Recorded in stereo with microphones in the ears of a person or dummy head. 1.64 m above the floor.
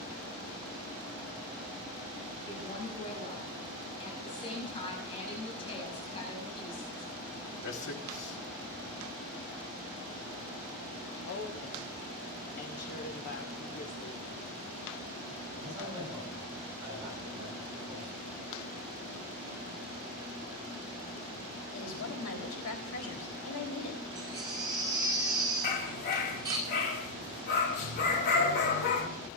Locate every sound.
2.5 s a woman speaking: 30° left (ahead or behind), 5.5 m
7.6 s a man speaking: 65° left (ahead or behind), 1.8 m
11.2 s a woman speaking: 55° left (ahead or behind), 1.9 m
15.5 s a man speaking: 20° right (ahead or behind), 10 m
21.7 s a woman speaking: 80° left, 4 m
24.1 s a baby crying: 10° right (ahead or behind), 1.2 m
25.6 s a dog barking: 55° left (ahead or behind), 2.5 m